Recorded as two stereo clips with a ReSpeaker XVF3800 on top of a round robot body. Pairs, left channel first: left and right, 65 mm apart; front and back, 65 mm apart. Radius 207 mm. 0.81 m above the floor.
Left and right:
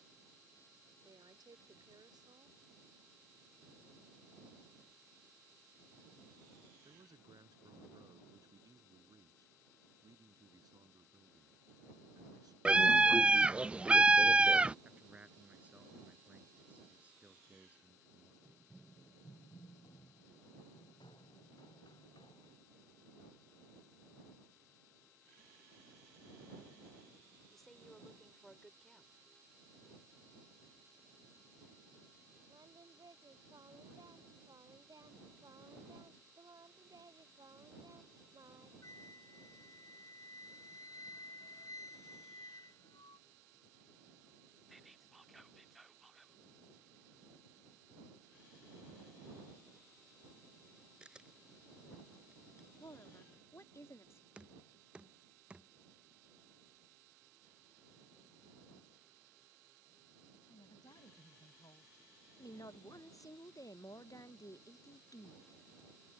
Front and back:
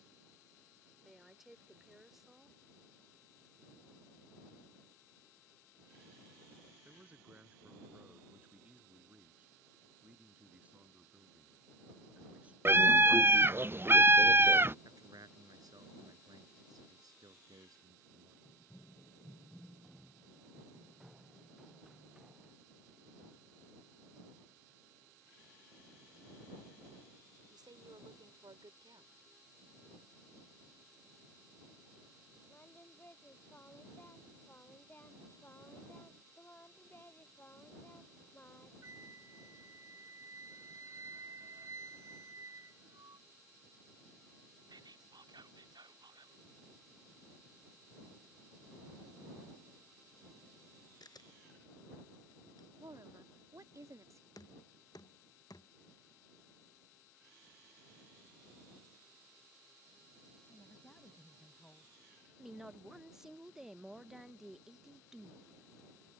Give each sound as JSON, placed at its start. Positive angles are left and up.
{"t": 1.0, "sound": "a woman speaking", "azimuth_deg": -95}
{"t": 6.8, "sound": "a man speaking", "azimuth_deg": -110}
{"t": 12.7, "sound": "a scream", "azimuth_deg": -155}
{"t": 14.8, "sound": "a man speaking", "azimuth_deg": -160}
{"t": 18.4, "sound": "running footsteps", "azimuth_deg": -45}
{"t": 27.5, "sound": "a woman speaking", "azimuth_deg": 175}
{"t": 32.5, "sound": "singing", "azimuth_deg": -65}
{"t": 38.8, "sound": "a flute", "azimuth_deg": 130}
{"t": 44.7, "sound": "whispering", "azimuth_deg": 180}
{"t": 51.0, "sound": "a camera shutter", "azimuth_deg": -15}
{"t": 52.8, "sound": "a woman speaking", "azimuth_deg": 140}
{"t": 54.4, "sound": "knocking", "azimuth_deg": -15}
{"t": 60.5, "sound": "a woman speaking", "azimuth_deg": 75}
{"t": 62.4, "sound": "a woman speaking", "azimuth_deg": 95}